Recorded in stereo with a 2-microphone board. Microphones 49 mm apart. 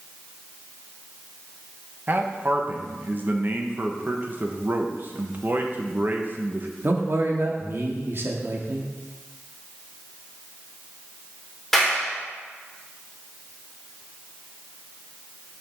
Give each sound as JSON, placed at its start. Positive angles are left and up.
{"t": 2.1, "sound": "a man speaking", "side_deg": -40, "distance_m": 1.1}
{"t": 6.8, "sound": "a man speaking", "side_deg": -50, "distance_m": 1.6}
{"t": 11.7, "sound": "a clap", "side_deg": 5, "distance_m": 3.0}